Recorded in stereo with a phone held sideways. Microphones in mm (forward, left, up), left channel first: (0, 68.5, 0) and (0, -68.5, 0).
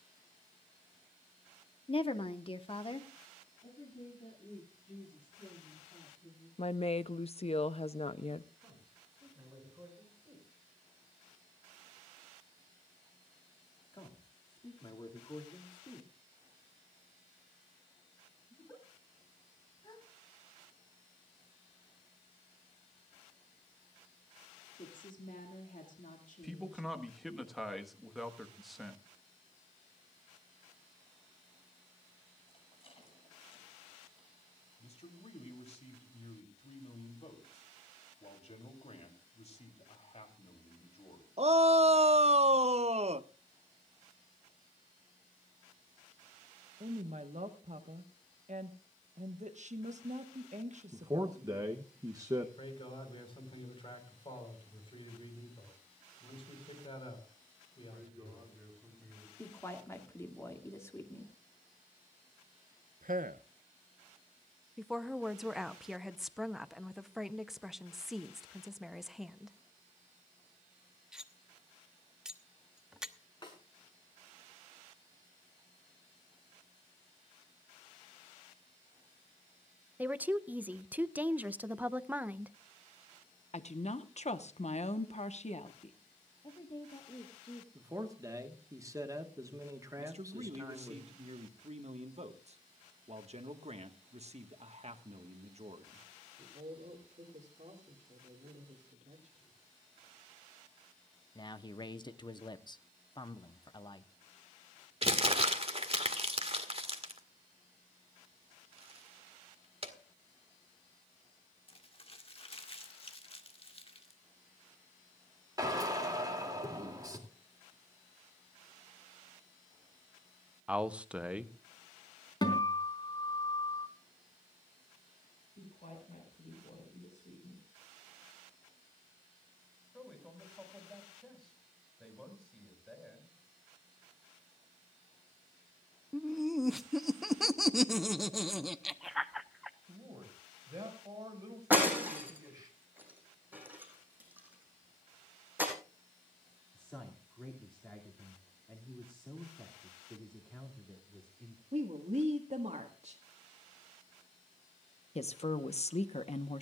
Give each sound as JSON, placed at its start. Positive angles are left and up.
{"t": 1.9, "sound": "a woman speaking", "side_deg": 40, "distance_m": 1.1}
{"t": 3.6, "sound": "a woman speaking", "side_deg": 50, "distance_m": 8.5}
{"t": 6.6, "sound": "a woman speaking", "side_deg": 50, "distance_m": 0.6}
{"t": 8.6, "sound": "a man speaking", "side_deg": -20, "distance_m": 6.0}
{"t": 13.9, "sound": "a man speaking", "side_deg": 35, "distance_m": 2.5}
{"t": 18.5, "sound": "a giggle", "side_deg": 25, "distance_m": 7.0}
{"t": 19.8, "sound": "a gasp", "side_deg": 35, "distance_m": 4.5}
{"t": 24.8, "sound": "a woman speaking", "side_deg": 70, "distance_m": 2.5}
{"t": 26.4, "sound": "a man speaking", "side_deg": 0, "distance_m": 1.3}
{"t": 32.5, "sound": "a rattle", "side_deg": 45, "distance_m": 8.0}
{"t": 34.8, "sound": "a man speaking", "side_deg": 50, "distance_m": 3.0}
{"t": 41.4, "sound": "a shout", "side_deg": -50, "distance_m": 0.6}
{"t": 46.8, "sound": "a woman speaking", "side_deg": -60, "distance_m": 1.3}
{"t": 50.9, "sound": "a man speaking", "side_deg": -25, "distance_m": 0.8}
{"t": 52.6, "sound": "a man speaking", "side_deg": 40, "distance_m": 4.5}
{"t": 57.9, "sound": "a man speaking", "side_deg": -5, "distance_m": 4.0}
{"t": 59.4, "sound": "a woman speaking", "side_deg": 20, "distance_m": 2.5}
{"t": 63.0, "sound": "a man speaking", "side_deg": -85, "distance_m": 0.6}
{"t": 64.8, "sound": "a woman speaking", "side_deg": 0, "distance_m": 0.7}
{"t": 71.1, "sound": "cutlery clinking", "side_deg": -5, "distance_m": 1.1}
{"t": 73.4, "sound": "a snare drum", "side_deg": 35, "distance_m": 6.0}
{"t": 80.0, "sound": "a woman speaking", "side_deg": -10, "distance_m": 0.6}
{"t": 83.5, "sound": "a woman speaking", "side_deg": 55, "distance_m": 1.1}
{"t": 86.4, "sound": "a woman speaking", "side_deg": 35, "distance_m": 1.5}
{"t": 87.8, "sound": "a man speaking", "side_deg": -25, "distance_m": 1.4}
{"t": 90.0, "sound": "a man speaking", "side_deg": -55, "distance_m": 1.5}
{"t": 96.4, "sound": "a woman speaking", "side_deg": -65, "distance_m": 3.0}
{"t": 101.3, "sound": "a man speaking", "side_deg": 30, "distance_m": 0.8}
{"t": 105.0, "sound": "crumpling", "side_deg": -45, "distance_m": 1.8}
{"t": 111.7, "sound": "crumpling", "side_deg": 45, "distance_m": 1.8}
{"t": 115.6, "sound": "a drill", "side_deg": -25, "distance_m": 2.5}
{"t": 120.7, "sound": "a man speaking", "side_deg": -10, "distance_m": 0.7}
{"t": 122.4, "sound": "a guitar", "side_deg": 30, "distance_m": 3.5}
{"t": 125.5, "sound": "a woman speaking", "side_deg": 60, "distance_m": 5.5}
{"t": 129.9, "sound": "a man speaking", "side_deg": 5, "distance_m": 6.0}
{"t": 136.1, "sound": "laughter", "side_deg": 0, "distance_m": 0.6}
{"t": 139.9, "sound": "a man speaking", "side_deg": -25, "distance_m": 6.0}
{"t": 141.7, "sound": "breaking glass", "side_deg": -15, "distance_m": 3.5}
{"t": 146.7, "sound": "a man speaking", "side_deg": 5, "distance_m": 2.5}
{"t": 151.7, "sound": "a woman speaking", "side_deg": -50, "distance_m": 1.6}
{"t": 155.2, "sound": "a woman speaking", "side_deg": 50, "distance_m": 1.0}